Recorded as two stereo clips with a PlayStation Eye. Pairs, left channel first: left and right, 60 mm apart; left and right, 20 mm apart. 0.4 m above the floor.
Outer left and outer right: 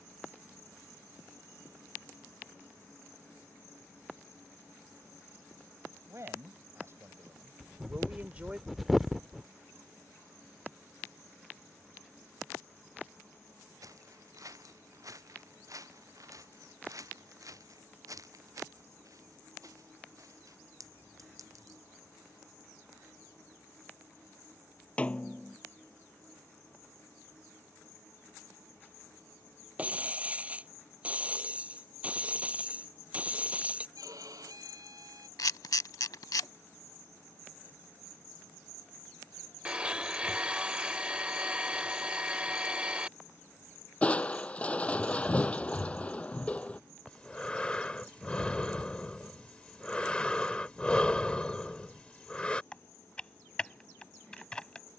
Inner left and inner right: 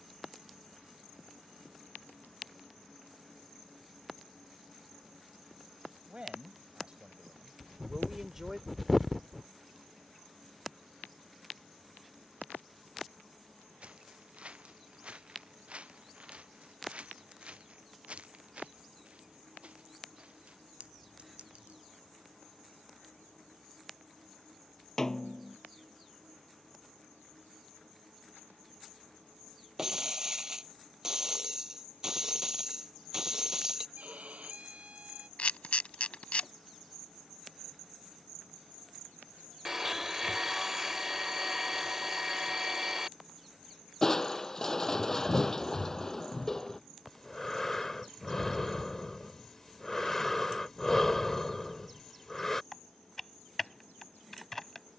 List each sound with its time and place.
6.1 s a man speaking: 50° right (ahead or behind); by 8.6 s 20° right (ahead or behind)
7.6 s breathing: 5° right (ahead or behind)
13.8 s footsteps: 65° right (ahead or behind)
20.8 s a clink: 65° right (ahead or behind)
25.0 s a snare drum: 20° left (ahead or behind)
29.8 s breaking glass: 20° right (ahead or behind)
34.0 s a violin: 70° right (ahead or behind)
35.4 s a camera shutter: 85° left
39.6 s a blender: 20° right (ahead or behind)
44.0 s crushing: 20° left (ahead or behind)
47.1 s breathing: 15° left (ahead or behind)
52.7 s typing on a keyboard: 15° left (ahead or behind)